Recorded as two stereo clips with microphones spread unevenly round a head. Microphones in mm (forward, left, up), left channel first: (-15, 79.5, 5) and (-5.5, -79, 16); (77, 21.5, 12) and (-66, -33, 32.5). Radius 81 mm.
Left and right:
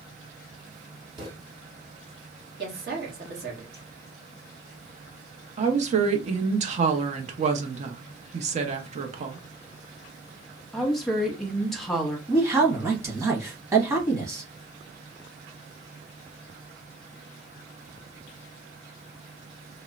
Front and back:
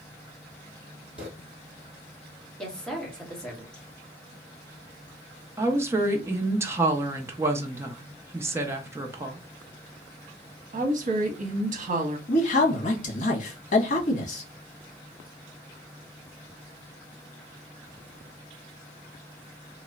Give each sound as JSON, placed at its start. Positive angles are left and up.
{"t": 1.2, "sound": "footsteps", "azimuth_deg": -95, "distance_m": 1.2}
{"t": 2.6, "sound": "a woman speaking", "azimuth_deg": -60, "distance_m": 1.2}
{"t": 5.6, "sound": "a woman speaking", "azimuth_deg": -85, "distance_m": 0.6}
{"t": 10.7, "sound": "a woman speaking", "azimuth_deg": 175, "distance_m": 0.9}
{"t": 12.3, "sound": "a man speaking", "azimuth_deg": -15, "distance_m": 1.1}